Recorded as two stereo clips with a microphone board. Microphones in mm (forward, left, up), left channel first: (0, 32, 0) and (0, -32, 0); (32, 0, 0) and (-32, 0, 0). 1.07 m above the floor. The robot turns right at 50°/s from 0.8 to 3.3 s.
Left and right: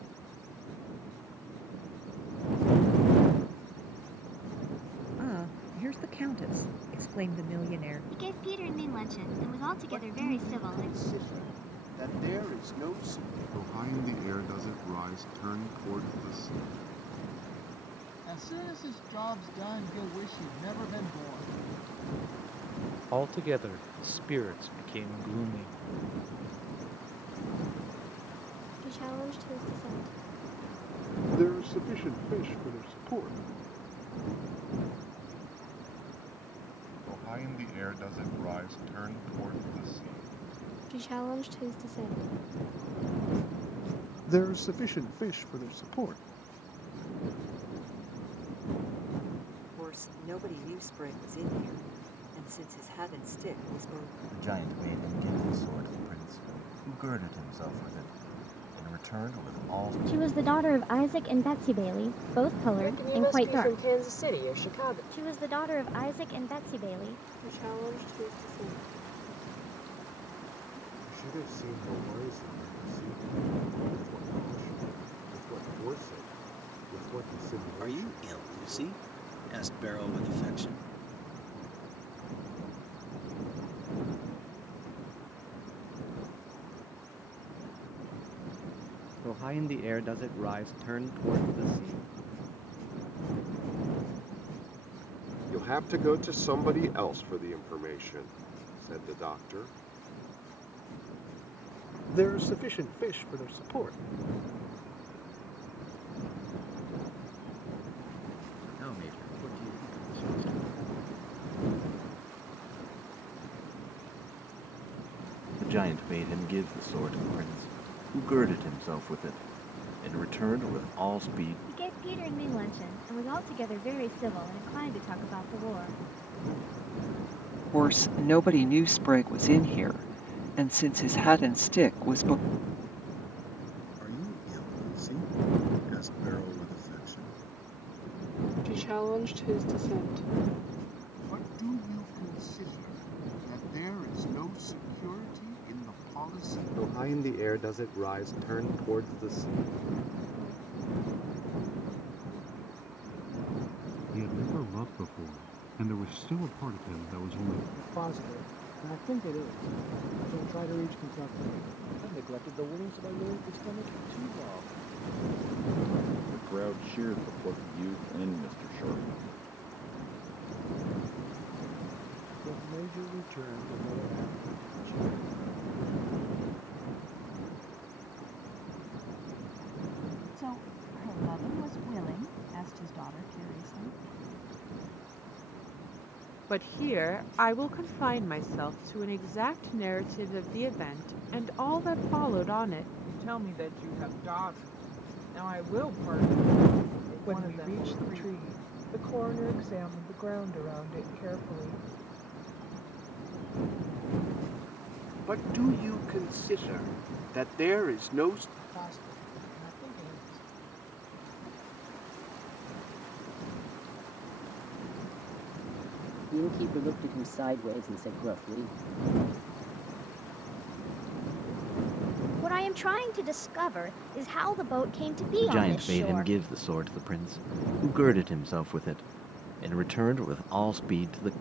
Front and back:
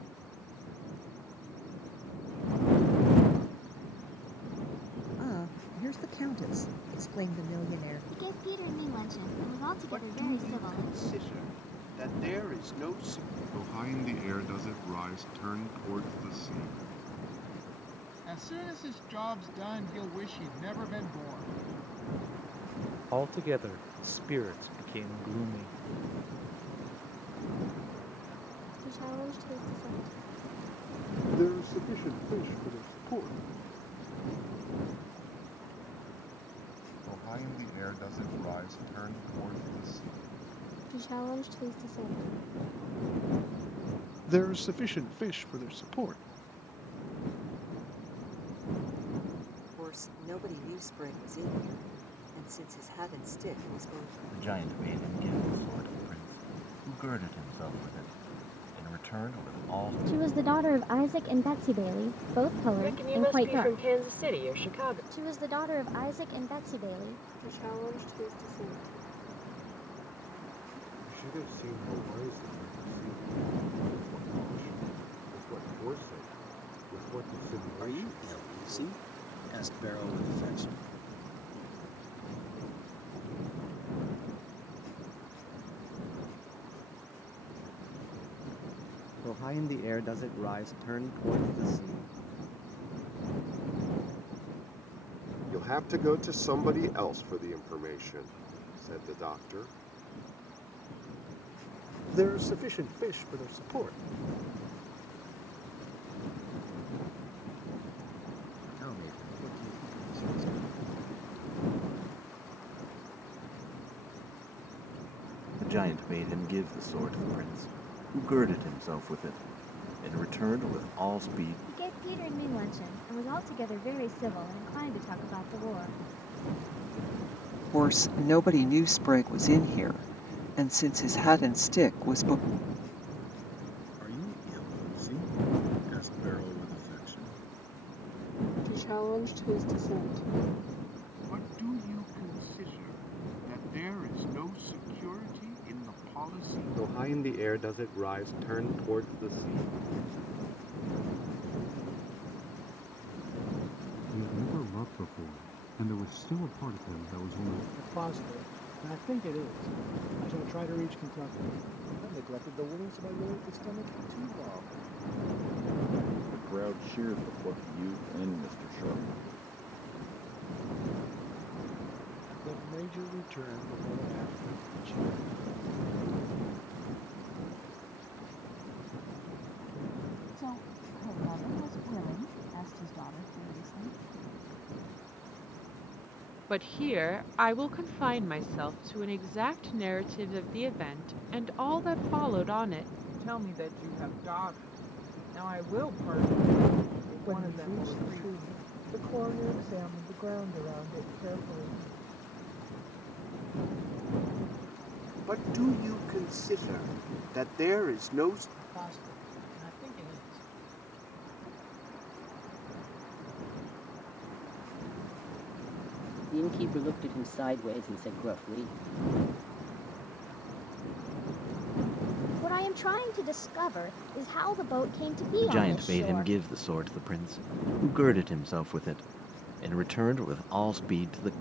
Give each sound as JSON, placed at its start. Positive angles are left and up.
{"t": 5.2, "sound": "a woman speaking", "azimuth_deg": -25}
{"t": 8.1, "sound": "a woman speaking", "azimuth_deg": 10}
{"t": 9.9, "sound": "a man speaking", "azimuth_deg": -95}
{"t": 13.5, "sound": "a man speaking", "azimuth_deg": -95}
{"t": 18.3, "sound": "a woman speaking", "azimuth_deg": 95}
{"t": 23.1, "sound": "a man speaking", "azimuth_deg": -145}
{"t": 28.8, "sound": "a woman speaking", "azimuth_deg": -175}
{"t": 31.3, "sound": "a man speaking", "azimuth_deg": -15}
{"t": 37.0, "sound": "a man speaking", "azimuth_deg": -20}
{"t": 40.9, "sound": "a woman speaking", "azimuth_deg": 0}
{"t": 44.3, "sound": "a man speaking", "azimuth_deg": 90}
{"t": 49.8, "sound": "a woman speaking", "azimuth_deg": -140}
{"t": 54.3, "sound": "a man speaking", "azimuth_deg": -55}
{"t": 60.1, "sound": "a woman speaking", "azimuth_deg": 160}
{"t": 62.8, "sound": "a woman speaking", "azimuth_deg": 115}
{"t": 65.1, "sound": "a woman speaking", "azimuth_deg": 150}
{"t": 67.4, "sound": "a woman speaking", "azimuth_deg": -45}
{"t": 71.1, "sound": "a man speaking", "azimuth_deg": -130}
{"t": 77.8, "sound": "a man speaking", "azimuth_deg": -5}
{"t": 89.2, "sound": "a man speaking", "azimuth_deg": -25}
{"t": 95.5, "sound": "a man speaking", "azimuth_deg": -140}
{"t": 102.1, "sound": "a man speaking", "azimuth_deg": 145}
{"t": 108.8, "sound": "a man speaking", "azimuth_deg": 25}
{"t": 115.6, "sound": "a man speaking", "azimuth_deg": -145}
{"t": 121.7, "sound": "a woman speaking", "azimuth_deg": 30}
{"t": 127.7, "sound": "a woman speaking", "azimuth_deg": 30}
{"t": 134.0, "sound": "a man speaking", "azimuth_deg": 50}
{"t": 138.7, "sound": "a woman speaking", "azimuth_deg": -10}
{"t": 141.3, "sound": "a man speaking", "azimuth_deg": 115}
{"t": 146.8, "sound": "a man speaking", "azimuth_deg": 65}
{"t": 154.1, "sound": "a man speaking", "azimuth_deg": -15}
{"t": 157.8, "sound": "a man speaking", "azimuth_deg": 85}
{"t": 162.0, "sound": "a man speaking", "azimuth_deg": -145}
{"t": 166.3, "sound": "a man speaking", "azimuth_deg": -145}
{"t": 172.4, "sound": "a man speaking", "azimuth_deg": -85}
{"t": 180.4, "sound": "a woman speaking", "azimuth_deg": -5}
{"t": 186.5, "sound": "a woman speaking", "azimuth_deg": 115}
{"t": 193.0, "sound": "a woman speaking", "azimuth_deg": -140}
{"t": 197.3, "sound": "a woman speaking", "azimuth_deg": -175}
{"t": 205.3, "sound": "a man speaking", "azimuth_deg": -150}
{"t": 208.6, "sound": "a man speaking", "azimuth_deg": 105}
{"t": 216.3, "sound": "a woman speaking", "azimuth_deg": -70}
{"t": 222.4, "sound": "a woman speaking", "azimuth_deg": 0}
{"t": 225.4, "sound": "a man speaking", "azimuth_deg": -130}